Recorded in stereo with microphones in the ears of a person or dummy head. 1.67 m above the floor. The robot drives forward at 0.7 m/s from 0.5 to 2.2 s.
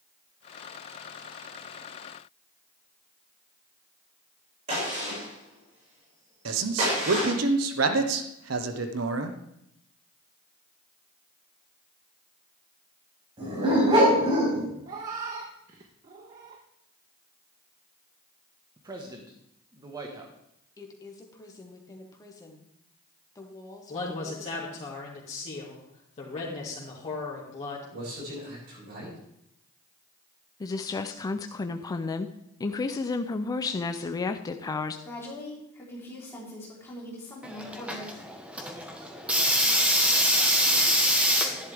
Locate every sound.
4.7 s a gunshot: 40° right (ahead or behind), 6 m
6.5 s a man speaking: 80° right, 1.2 m
13.4 s a dog barking: 35° right (ahead or behind), 5 m
14.9 s a cat meowing: 20° right (ahead or behind), 0.9 m
18.8 s a man speaking: 25° right (ahead or behind), 1.4 m
20.8 s a woman speaking: 15° left (ahead or behind), 1.6 m
23.9 s a man speaking: 35° left (ahead or behind), 2.5 m
27.9 s a man speaking: 60° right (ahead or behind), 7.5 m
30.6 s a woman speaking: 15° left (ahead or behind), 0.5 m
35.0 s a woman speaking: 10° left (ahead or behind), 4 m
37.4 s a hiss: 10° right (ahead or behind), 1.3 m